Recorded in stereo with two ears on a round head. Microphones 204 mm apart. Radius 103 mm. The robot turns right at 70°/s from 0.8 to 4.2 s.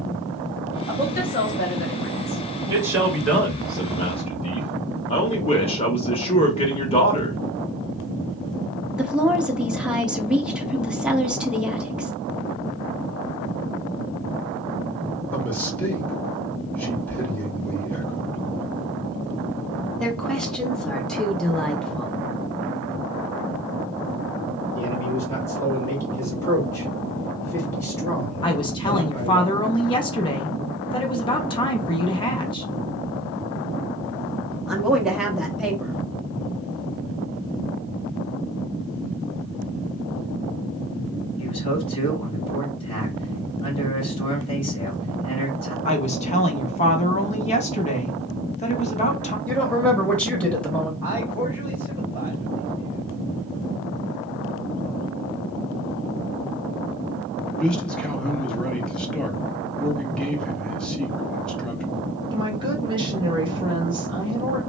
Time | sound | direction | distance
0.9 | a woman speaking | centre (ahead or behind) | 1.1 m
2.7 | a man speaking | 15° right (ahead or behind) | 0.8 m
9.0 | a woman speaking | 5° right (ahead or behind) | 0.7 m
15.3 | a man speaking | 10° left (ahead or behind) | 1.4 m
20.0 | a woman speaking | 5° left (ahead or behind) | 0.6 m
24.8 | a man speaking | 10° left (ahead or behind) | 2 m
28.4 | a woman speaking | 20° left (ahead or behind) | 0.7 m
34.7 | a woman speaking | centre (ahead or behind) | 0.9 m
41.4 | a man speaking | 25° left (ahead or behind) | 0.9 m
45.9 | a woman speaking | 30° left (ahead or behind) | 0.7 m
49.5 | a woman speaking | 5° left (ahead or behind) | 0.8 m
51.0 | a man speaking | 10° right (ahead or behind) | 2 m
57.6 | a man speaking | 5° left (ahead or behind) | 0.8 m
62.3 | a woman speaking | 20° right (ahead or behind) | 1.5 m